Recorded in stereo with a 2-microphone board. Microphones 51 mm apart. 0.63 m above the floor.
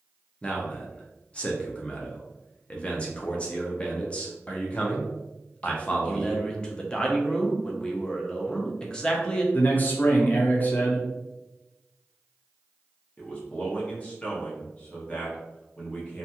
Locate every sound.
0.4 s a man speaking: 25° left (ahead or behind), 0.6 m
6.0 s a man speaking: 15° left (ahead or behind), 0.5 m
9.5 s a man speaking: 35° left (ahead or behind), 0.7 m
13.2 s a man speaking: 25° left (ahead or behind), 0.9 m